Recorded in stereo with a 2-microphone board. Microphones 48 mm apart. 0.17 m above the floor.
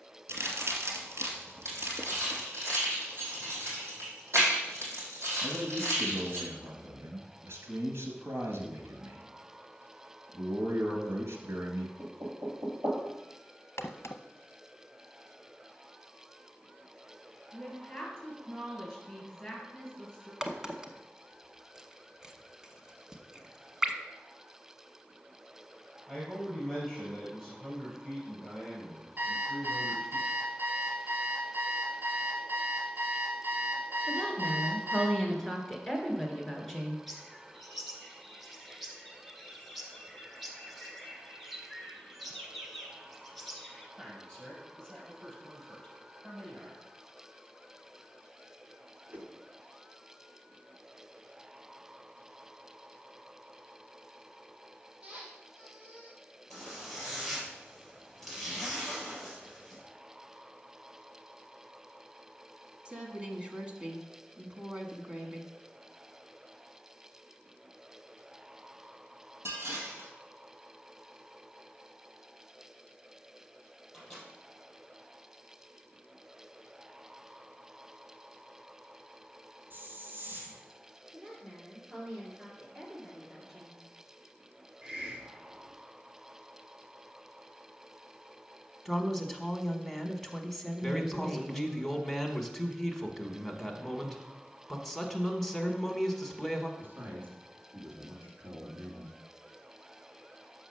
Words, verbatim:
Well, it used to go there, thought Linda. A strange surprise awaited me. The warrior approached, bearing me. You have to acknowledge the exactness of scripture. I have already mentioned that it was one hundred feet in diameter and three hundred feet. For that matter, Pollyanna talked to everybody about James. Pardon, sir. Let's have the first one first. How many are there? Serve with English roast beef and pour over the gravy. For that matter, Pollyanna talked to everybody about James. John was a tall young man of twenty-seven Very years possibly of age. The old man was too hateful to him at that moment, but such an unceremonious display of... Besides, he was much taller than him.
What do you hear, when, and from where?
0.3 s a crack: 70° right (ahead or behind), 2 m
1.6 s keys jangling: 65° right (ahead or behind), 4.5 m
5.4 s a man speaking: 65° right (ahead or behind), 2 m
12.0 s knocking: 65° right (ahead or behind), 3 m
13.8 s a crack: 75° left (ahead or behind), 0.6 m
17.5 s a woman speaking: 15° left (ahead or behind), 3.5 m
20.4 s a crack: 10° right (ahead or behind), 0.8 m
26.1 s a man speaking: 10° left (ahead or behind), 3.5 m
29.2 s an alarm clock: 40° right (ahead or behind), 2.5 m
34.1 s a woman speaking: 5° left (ahead or behind), 2.5 m
37.1 s a bird: centre (ahead or behind), 1.3 m
44.0 s a man speaking: 15° left (ahead or behind), 4 m
49.1 s a whoosh: 45° right (ahead or behind), 1.5 m
55.0 s a squeak: 25° right (ahead or behind), 4 m
56.5 s a zipper: 5° left (ahead or behind), 4 m
62.9 s a woman speaking: 20° right (ahead or behind), 1.2 m
69.5 s dishes clattering: 75° right (ahead or behind), 3 m
73.9 s a microwave: 5° left (ahead or behind), 3 m
79.7 s a hiss: 45° right (ahead or behind), 1.6 m
81.1 s a woman speaking: 5° right (ahead or behind), 3.5 m
84.8 s a hiss: 20° right (ahead or behind), 1.7 m
88.8 s a woman speaking: 5° left (ahead or behind), 1.0 m
90.8 s a man speaking: 5° left (ahead or behind), 1.1 m
96.8 s a man speaking: 45° right (ahead or behind), 2.5 m